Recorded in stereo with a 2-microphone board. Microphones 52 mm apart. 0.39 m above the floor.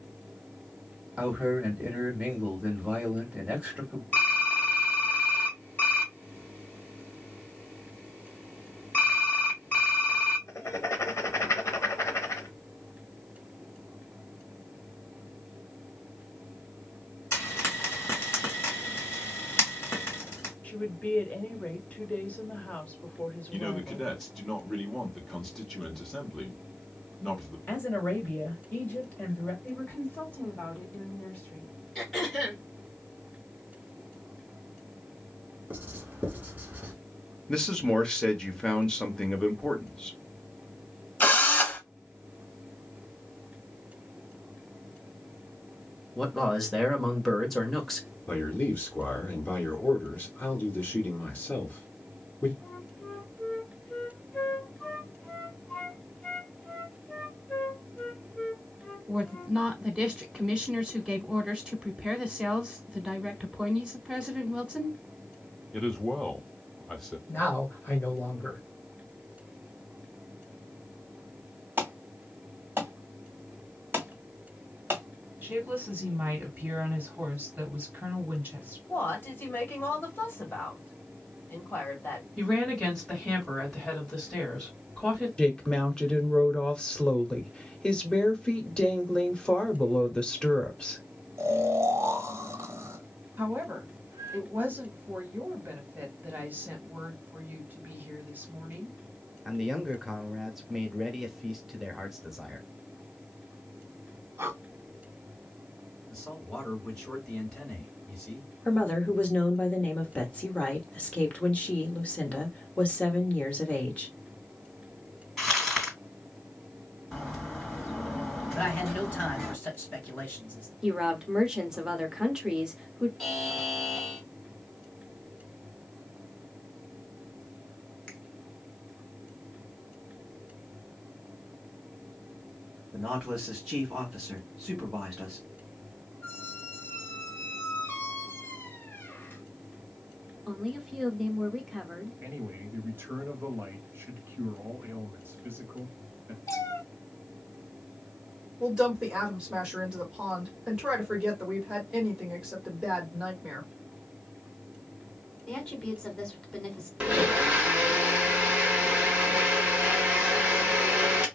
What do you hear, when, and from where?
1.2 s a man speaking: 25° right (ahead or behind), 1.5 m
4.1 s typing on a keyboard: 25° left (ahead or behind), 2 m
10.5 s writing: 70° left (ahead or behind), 0.7 m
17.3 s frying: 45° left (ahead or behind), 2 m
20.6 s a woman speaking: 30° left (ahead or behind), 0.9 m
23.5 s a man speaking: 5° left (ahead or behind), 1.2 m
27.7 s a woman speaking: 35° left (ahead or behind), 2 m
29.6 s a woman speaking: 25° left (ahead or behind), 2 m
31.9 s throat clearing: 5° left (ahead or behind), 1.8 m
35.7 s writing: 35° right (ahead or behind), 1.2 m
37.5 s a man speaking: 10° left (ahead or behind), 0.9 m
41.2 s a drill: 30° left (ahead or behind), 0.7 m
46.1 s a man speaking: centre (ahead or behind), 1.2 m
48.3 s a man speaking: 25° left (ahead or behind), 1.0 m
52.6 s a flute: 15° left (ahead or behind), 1.0 m
59.1 s a woman speaking: 5° right (ahead or behind), 1.1 m
65.7 s a man speaking: centre (ahead or behind), 0.9 m
67.3 s a man speaking: 35° left (ahead or behind), 1.5 m
71.8 s an alarm: 45° right (ahead or behind), 1.3 m
75.4 s a woman speaking: 35° right (ahead or behind), 1.6 m
78.9 s a woman speaking: 35° left (ahead or behind), 2 m
82.4 s a woman speaking: 5° left (ahead or behind), 2 m
85.4 s a woman speaking: 15° left (ahead or behind), 0.9 m
91.4 s snoring: 70° right (ahead or behind), 0.9 m
93.4 s a woman speaking: 35° right (ahead or behind), 1.4 m
99.5 s a man speaking: 5° right (ahead or behind), 0.8 m
104.4 s breathing: 55° right (ahead or behind), 0.8 m
106.1 s a man speaking: 10° left (ahead or behind), 2.5 m
108.7 s a woman speaking: 25° left (ahead or behind), 0.9 m
115.4 s crumpling: 5° left (ahead or behind), 2.5 m
117.1 s a bird: 5° left (ahead or behind), 2.5 m
118.5 s a man speaking: 30° left (ahead or behind), 2 m
120.8 s a woman speaking: 15° right (ahead or behind), 0.8 m
123.2 s a buzzer: 5° left (ahead or behind), 2 m
128.1 s a finger snap: 20° left (ahead or behind), 1.0 m
132.9 s a man speaking: 10° right (ahead or behind), 1.3 m
136.2 s a squeak: 45° left (ahead or behind), 0.6 m
140.5 s a woman speaking: 5° right (ahead or behind), 0.8 m
142.2 s a man speaking: 50° right (ahead or behind), 1.2 m
146.5 s a cat meowing: 75° left (ahead or behind), 0.6 m
148.6 s a woman speaking: 20° right (ahead or behind), 1.8 m
155.5 s a woman speaking: 15° left (ahead or behind), 1.3 m
157.0 s a blender: 25° right (ahead or behind), 1.2 m